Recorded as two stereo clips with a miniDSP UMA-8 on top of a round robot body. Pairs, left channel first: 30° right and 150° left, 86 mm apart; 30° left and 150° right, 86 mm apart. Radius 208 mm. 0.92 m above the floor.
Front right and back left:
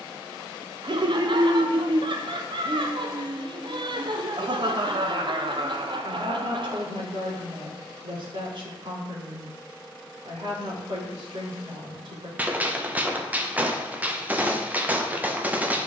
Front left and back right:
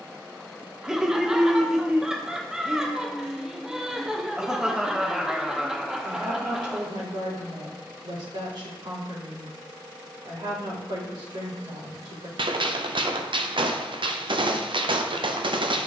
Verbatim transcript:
not told my gardener, lest that should conquer me. I have not quite the strength now to break it.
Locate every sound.
0.8 s laughter: 125° left, 0.6 m
6.0 s a woman speaking: straight behind, 2.5 m
12.4 s a gunshot: 140° right, 0.8 m